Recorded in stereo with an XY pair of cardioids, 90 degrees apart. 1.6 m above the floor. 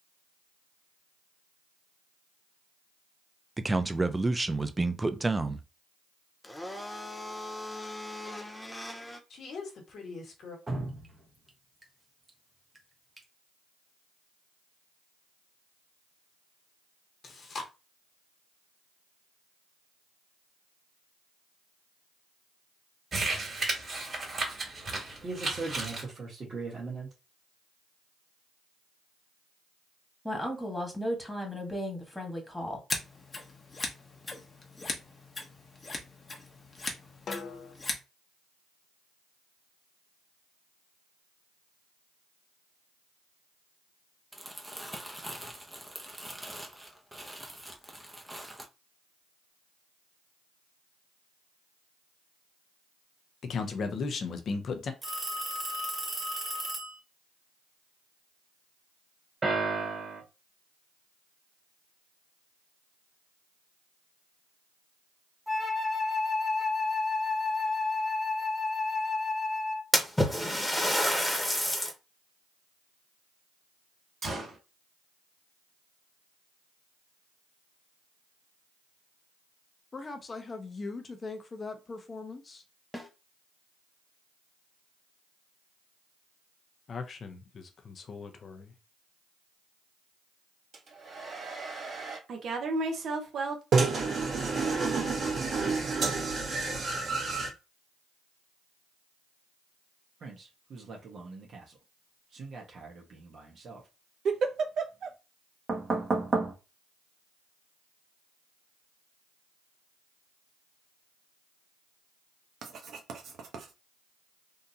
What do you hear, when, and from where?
3.6 s a man speaking: 15° right, 0.5 m
6.4 s a blender: 10° left, 0.7 m
9.3 s a woman speaking: 70° left, 1.5 m
10.7 s dripping: 20° right, 1.1 m
17.2 s chewing: 50° left, 1.3 m
23.1 s crumpling: 35° right, 2 m
25.2 s a man speaking: 35° right, 1.8 m
30.2 s a woman speaking: 10° left, 1.4 m
32.9 s scissors: 30° left, 1.0 m
37.3 s a snare drum: 55° left, 0.6 m
44.3 s crumpling: 5° right, 0.8 m
53.4 s a man speaking: 60° left, 0.7 m
55.0 s a phone ringing: 25° right, 1.8 m
59.4 s a piano: 25° right, 1.7 m
65.5 s a flute: straight ahead, 0.8 m
69.9 s a splash: 10° left, 1.3 m
74.2 s a gunshot: 40° right, 2.5 m
79.9 s a woman speaking: 35° left, 0.9 m
82.9 s a snare drum: 10° left, 0.8 m
86.9 s a man speaking: 50° left, 0.7 m
90.7 s a hair dryer: 50° right, 2 m
92.3 s a woman speaking: 60° right, 1.2 m
93.7 s a drill: 50° right, 1.6 m
100.2 s a man speaking: 55° right, 1.2 m
104.2 s a giggle: 65° right, 0.6 m
105.7 s knocking: 35° right, 1.3 m
112.6 s writing: 65° right, 0.8 m